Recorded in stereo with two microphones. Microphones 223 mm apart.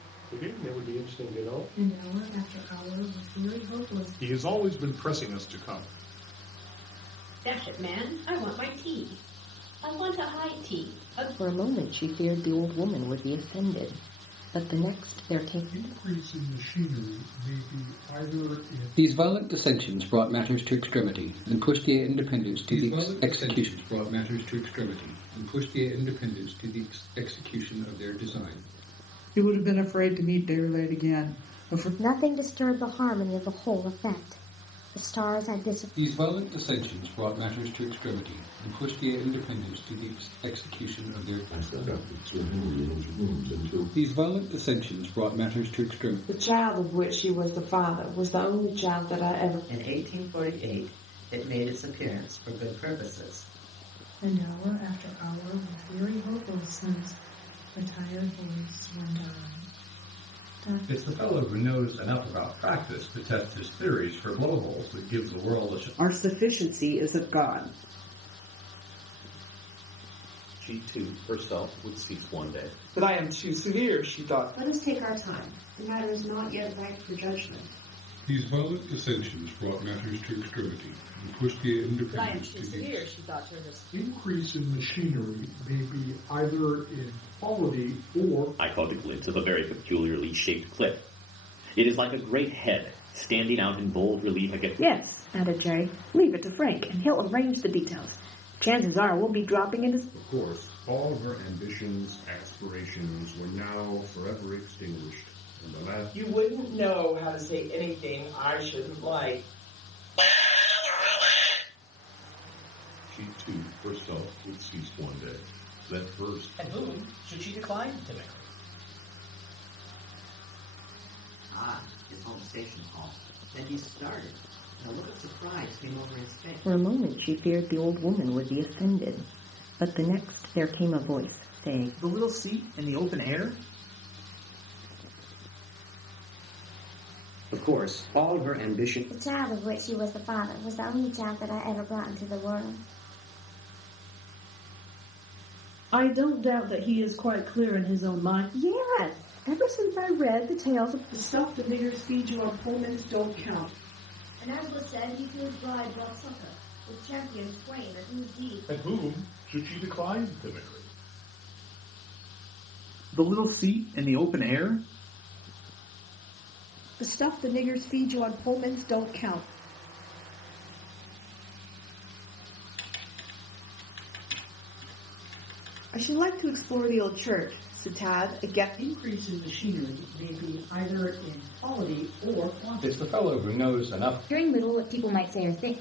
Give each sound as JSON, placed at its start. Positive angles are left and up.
{"t": 0.3, "sound": "a man speaking", "side_deg": 0, "distance_m": 1.6}
{"t": 1.8, "sound": "a woman speaking", "side_deg": -65, "distance_m": 2.5}
{"t": 4.2, "sound": "a man speaking", "side_deg": -5, "distance_m": 1.4}
{"t": 7.4, "sound": "a woman speaking", "side_deg": -30, "distance_m": 3.5}
{"t": 11.4, "sound": "a woman speaking", "side_deg": 20, "distance_m": 0.7}
{"t": 15.7, "sound": "a man speaking", "side_deg": 65, "distance_m": 2.5}
{"t": 19.0, "sound": "a man speaking", "side_deg": -25, "distance_m": 0.7}
{"t": 22.7, "sound": "a man speaking", "side_deg": -55, "distance_m": 1.4}
{"t": 29.4, "sound": "a woman speaking", "side_deg": 45, "distance_m": 1.0}
{"t": 32.0, "sound": "a woman speaking", "side_deg": 20, "distance_m": 0.6}
{"t": 36.0, "sound": "a man speaking", "side_deg": -25, "distance_m": 1.4}
{"t": 41.5, "sound": "a man speaking", "side_deg": -45, "distance_m": 4.5}
{"t": 44.0, "sound": "a man speaking", "side_deg": -30, "distance_m": 0.7}
{"t": 46.3, "sound": "a woman speaking", "side_deg": 25, "distance_m": 1.7}
{"t": 49.7, "sound": "a man speaking", "side_deg": -75, "distance_m": 2.5}
{"t": 54.2, "sound": "a woman speaking", "side_deg": 60, "distance_m": 2.5}
{"t": 60.9, "sound": "a man speaking", "side_deg": -70, "distance_m": 3.0}
{"t": 66.0, "sound": "a woman speaking", "side_deg": -35, "distance_m": 0.9}
{"t": 70.6, "sound": "a man speaking", "side_deg": 35, "distance_m": 1.7}
{"t": 73.0, "sound": "a woman speaking", "side_deg": -30, "distance_m": 1.4}
{"t": 74.5, "sound": "a woman speaking", "side_deg": -45, "distance_m": 5.0}
{"t": 78.3, "sound": "a man speaking", "side_deg": -65, "distance_m": 3.0}
{"t": 82.1, "sound": "a woman speaking", "side_deg": -25, "distance_m": 1.9}
{"t": 83.9, "sound": "a man speaking", "side_deg": 30, "distance_m": 3.5}
{"t": 88.6, "sound": "a man speaking", "side_deg": -35, "distance_m": 1.1}
{"t": 94.8, "sound": "a woman speaking", "side_deg": 10, "distance_m": 0.9}
{"t": 100.1, "sound": "a man speaking", "side_deg": 50, "distance_m": 2.0}
{"t": 106.1, "sound": "a woman speaking", "side_deg": 30, "distance_m": 4.0}
{"t": 110.2, "sound": "a shout", "side_deg": 30, "distance_m": 0.7}
{"t": 113.1, "sound": "a man speaking", "side_deg": -50, "distance_m": 2.0}
{"t": 116.6, "sound": "a man speaking", "side_deg": 0, "distance_m": 3.5}
{"t": 121.5, "sound": "a man speaking", "side_deg": -45, "distance_m": 5.0}
{"t": 126.7, "sound": "a woman speaking", "side_deg": -10, "distance_m": 0.6}
{"t": 132.0, "sound": "a man speaking", "side_deg": -15, "distance_m": 1.2}
{"t": 137.5, "sound": "a man speaking", "side_deg": -50, "distance_m": 1.1}
{"t": 139.1, "sound": "a woman speaking", "side_deg": 15, "distance_m": 1.0}
{"t": 145.9, "sound": "a woman speaking", "side_deg": -30, "distance_m": 0.9}
{"t": 148.5, "sound": "a woman speaking", "side_deg": -15, "distance_m": 0.6}
{"t": 151.1, "sound": "a woman speaking", "side_deg": -50, "distance_m": 4.5}
{"t": 154.4, "sound": "a woman speaking", "side_deg": 65, "distance_m": 2.5}
{"t": 158.7, "sound": "a man speaking", "side_deg": 10, "distance_m": 2.5}
{"t": 163.1, "sound": "a man speaking", "side_deg": -10, "distance_m": 0.8}
{"t": 167.0, "sound": "a woman speaking", "side_deg": 40, "distance_m": 0.8}
{"t": 172.8, "sound": "typing on a keyboard", "side_deg": 65, "distance_m": 1.4}
{"t": 175.9, "sound": "a woman speaking", "side_deg": 35, "distance_m": 1.0}
{"t": 178.8, "sound": "a man speaking", "side_deg": -65, "distance_m": 3.5}
{"t": 182.8, "sound": "a man speaking", "side_deg": -25, "distance_m": 1.4}
{"t": 184.3, "sound": "a woman speaking", "side_deg": 45, "distance_m": 1.0}